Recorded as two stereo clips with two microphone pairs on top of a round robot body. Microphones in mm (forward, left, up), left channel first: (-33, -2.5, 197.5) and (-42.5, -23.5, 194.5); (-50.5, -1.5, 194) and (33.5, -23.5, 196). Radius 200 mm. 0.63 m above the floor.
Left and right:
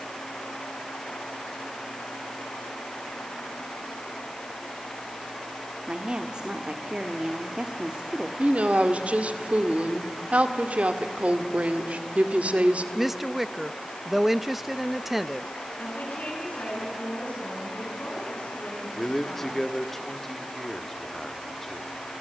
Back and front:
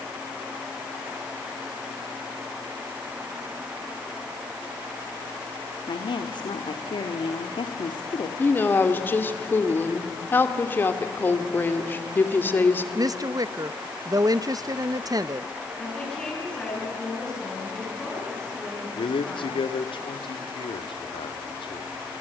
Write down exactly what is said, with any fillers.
My hand smelled like fingernail. I guess mosquito. You know, I was just fooling. I'll put you off at Cold Branch if you say so. Mister Wicker, though interested and attentive. We lived together twenty years without you, too.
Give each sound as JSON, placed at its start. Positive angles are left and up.
{"t": 5.9, "sound": "a woman speaking", "azimuth_deg": -165, "distance_m": 1.8}
{"t": 8.4, "sound": "a woman speaking", "azimuth_deg": -130, "distance_m": 2.0}
{"t": 12.9, "sound": "a woman speaking", "azimuth_deg": -45, "distance_m": 0.9}
{"t": 15.8, "sound": "a woman speaking", "azimuth_deg": 85, "distance_m": 10.0}
{"t": 19.0, "sound": "a man speaking", "azimuth_deg": 150, "distance_m": 1.7}